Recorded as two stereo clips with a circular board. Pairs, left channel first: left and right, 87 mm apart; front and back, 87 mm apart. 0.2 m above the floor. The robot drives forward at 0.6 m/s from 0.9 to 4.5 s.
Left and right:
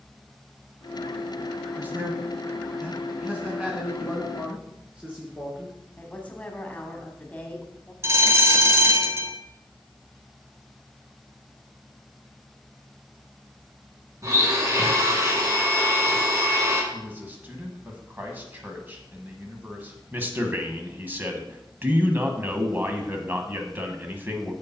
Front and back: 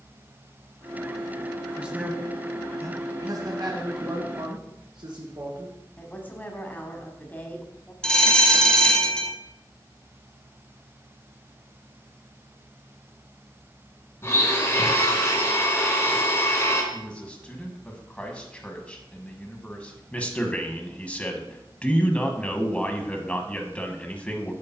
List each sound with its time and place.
1.8 s a man speaking: 110° right, 1.0 m; by 5.7 s 170° right, 2 m
6.0 s a woman speaking: 40° left, 1.5 m
8.0 s a bell: 75° right, 0.9 m
14.2 s a blender: 50° right, 2.5 m
16.9 s a man speaking: 60° right, 1.3 m
20.1 s a man speaking: 60° right, 1.1 m